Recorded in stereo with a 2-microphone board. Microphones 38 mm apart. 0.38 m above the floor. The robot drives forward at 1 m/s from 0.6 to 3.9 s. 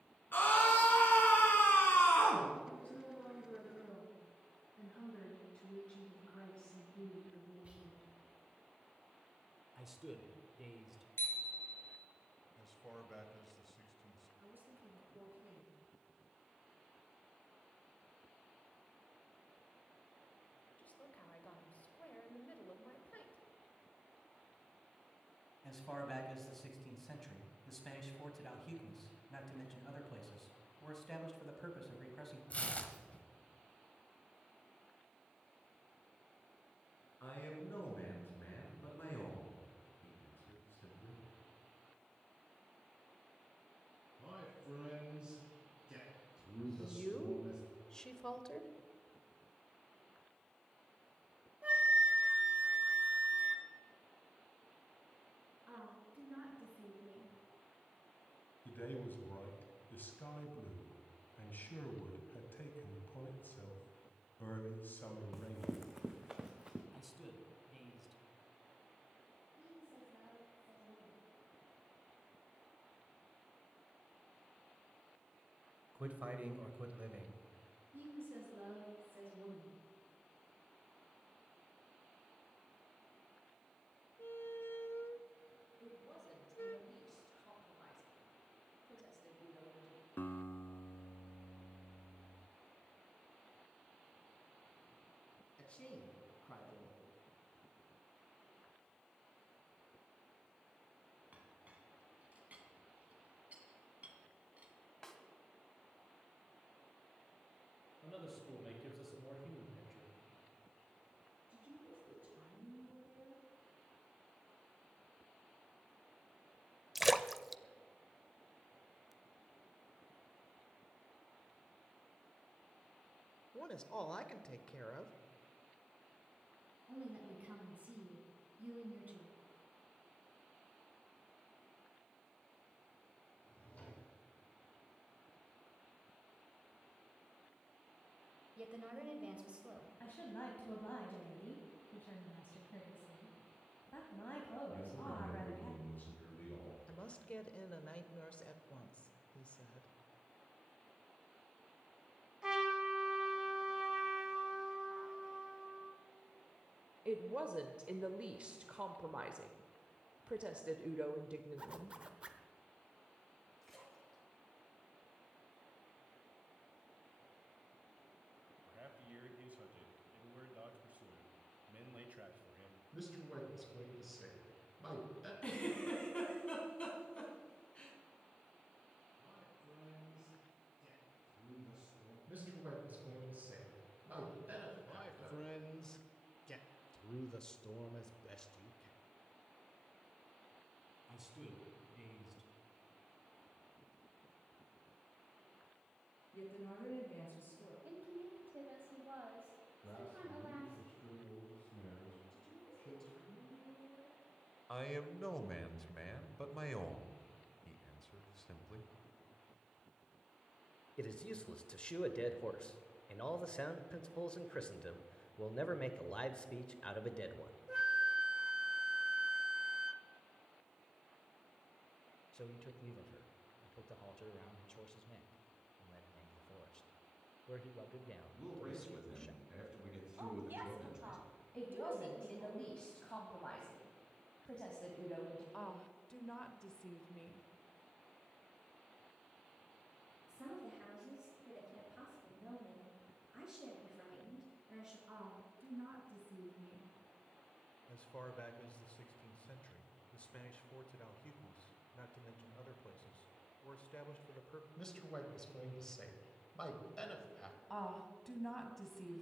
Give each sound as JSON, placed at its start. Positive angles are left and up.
{"t": 0.3, "sound": "a scream", "side_deg": 65, "distance_m": 5.0}
{"t": 2.7, "sound": "a woman speaking", "side_deg": 40, "distance_m": 4.0}
{"t": 7.6, "sound": "whispering", "side_deg": -30, "distance_m": 5.5}
{"t": 9.8, "sound": "a man speaking", "side_deg": -10, "distance_m": 1.2}
{"t": 11.2, "sound": "a bicycle bell", "side_deg": 70, "distance_m": 4.5}
{"t": 12.6, "sound": "a man speaking", "side_deg": 5, "distance_m": 1.7}
{"t": 14.4, "sound": "a woman speaking", "side_deg": -60, "distance_m": 4.0}
{"t": 20.8, "sound": "a woman speaking", "side_deg": 40, "distance_m": 1.7}
{"t": 25.6, "sound": "a man speaking", "side_deg": 5, "distance_m": 3.0}
{"t": 32.5, "sound": "tearing paper", "side_deg": 40, "distance_m": 1.4}
{"t": 37.2, "sound": "a man speaking", "side_deg": 75, "distance_m": 5.0}
{"t": 44.2, "sound": "a man speaking", "side_deg": -25, "distance_m": 4.0}
{"t": 46.6, "sound": "a woman speaking", "side_deg": 15, "distance_m": 1.3}
{"t": 51.6, "sound": "a flute", "side_deg": -35, "distance_m": 1.3}
{"t": 55.7, "sound": "a woman speaking", "side_deg": -40, "distance_m": 5.5}
{"t": 58.6, "sound": "a man speaking", "side_deg": 60, "distance_m": 2.5}
{"t": 65.3, "sound": "running footsteps", "side_deg": 0, "distance_m": 1.3}
{"t": 66.9, "sound": "a man speaking", "side_deg": -5, "distance_m": 2.5}
{"t": 69.6, "sound": "a woman speaking", "side_deg": -60, "distance_m": 3.0}
{"t": 76.0, "sound": "a man speaking", "side_deg": -40, "distance_m": 1.7}
{"t": 77.9, "sound": "a woman speaking", "side_deg": -80, "distance_m": 7.0}
{"t": 84.2, "sound": "a squeak", "side_deg": 75, "distance_m": 0.6}
{"t": 85.8, "sound": "a woman speaking", "side_deg": 5, "distance_m": 6.5}
{"t": 90.2, "sound": "a guitar", "side_deg": 70, "distance_m": 0.5}
{"t": 95.6, "sound": "a man speaking", "side_deg": 30, "distance_m": 3.0}
{"t": 101.3, "sound": "a clink", "side_deg": -40, "distance_m": 2.5}
{"t": 105.0, "sound": "a snare drum", "side_deg": 15, "distance_m": 1.6}
{"t": 108.0, "sound": "a man speaking", "side_deg": 0, "distance_m": 5.5}
{"t": 111.5, "sound": "a woman speaking", "side_deg": -45, "distance_m": 7.5}
{"t": 117.0, "sound": "a splash", "side_deg": -5, "distance_m": 0.5}
{"t": 123.5, "sound": "a man speaking", "side_deg": 25, "distance_m": 1.0}
{"t": 126.9, "sound": "a woman speaking", "side_deg": -45, "distance_m": 3.5}
{"t": 133.4, "sound": "a drawer", "side_deg": 40, "distance_m": 5.5}
{"t": 138.6, "sound": "a woman speaking", "side_deg": -30, "distance_m": 2.0}
{"t": 140.0, "sound": "a woman speaking", "side_deg": 55, "distance_m": 2.5}
{"t": 144.7, "sound": "a man speaking", "side_deg": 50, "distance_m": 6.0}
{"t": 146.9, "sound": "a woman speaking", "side_deg": 35, "distance_m": 1.1}
{"t": 152.4, "sound": "a trumpet", "side_deg": -20, "distance_m": 1.8}
{"t": 157.1, "sound": "a woman speaking", "side_deg": -30, "distance_m": 0.9}
{"t": 161.6, "sound": "a zipper", "side_deg": -25, "distance_m": 0.9}
{"t": 163.6, "sound": "a splash", "side_deg": 5, "distance_m": 6.0}
{"t": 168.7, "sound": "a man speaking", "side_deg": -40, "distance_m": 1.7}
{"t": 172.9, "sound": "a man speaking", "side_deg": 0, "distance_m": 5.0}
{"t": 175.4, "sound": "a giggle", "side_deg": 30, "distance_m": 4.0}
{"t": 179.2, "sound": "a man speaking", "side_deg": -20, "distance_m": 4.0}
{"t": 182.3, "sound": "a man speaking", "side_deg": -55, "distance_m": 6.0}
{"t": 184.9, "sound": "a man speaking", "side_deg": 20, "distance_m": 0.8}
{"t": 191.1, "sound": "a man speaking", "side_deg": -10, "distance_m": 4.0}
{"t": 196.3, "sound": "a woman speaking", "side_deg": 80, "distance_m": 6.5}
{"t": 197.8, "sound": "a woman speaking", "side_deg": -60, "distance_m": 1.7}
{"t": 199.8, "sound": "a man speaking", "side_deg": 50, "distance_m": 2.5}
{"t": 202.3, "sound": "a woman speaking", "side_deg": 15, "distance_m": 7.0}
{"t": 204.7, "sound": "a man speaking", "side_deg": 10, "distance_m": 1.3}
{"t": 211.0, "sound": "a man speaking", "side_deg": 30, "distance_m": 1.1}
{"t": 217.7, "sound": "a flute", "side_deg": -20, "distance_m": 0.7}
{"t": 222.3, "sound": "a man speaking", "side_deg": 20, "distance_m": 1.2}
{"t": 228.3, "sound": "a man speaking", "side_deg": -20, "distance_m": 4.0}
{"t": 230.2, "sound": "a woman speaking", "side_deg": -65, "distance_m": 3.0}
{"t": 231.5, "sound": "a woman speaking", "side_deg": 30, "distance_m": 2.5}
{"t": 235.5, "sound": "a woman speaking", "side_deg": 20, "distance_m": 1.1}
{"t": 240.3, "sound": "a woman speaking", "side_deg": -15, "distance_m": 6.5}
{"t": 245.1, "sound": "a woman speaking", "side_deg": -60, "distance_m": 4.5}
{"t": 247.9, "sound": "a man speaking", "side_deg": 35, "distance_m": 1.2}
{"t": 254.8, "sound": "a man speaking", "side_deg": 20, "distance_m": 2.0}
{"t": 257.7, "sound": "a woman speaking", "side_deg": 5, "distance_m": 2.5}